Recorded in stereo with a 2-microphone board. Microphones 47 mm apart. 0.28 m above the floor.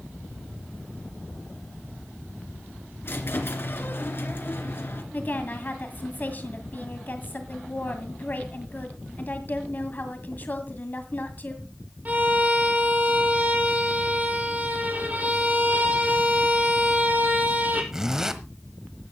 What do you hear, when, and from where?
3.0 s a squeak: 55° left (ahead or behind), 1.9 m
5.1 s a woman speaking: 40° left (ahead or behind), 2.0 m
12.1 s a violin: 35° right (ahead or behind), 2.5 m
17.9 s a zipper: 10° right (ahead or behind), 1.1 m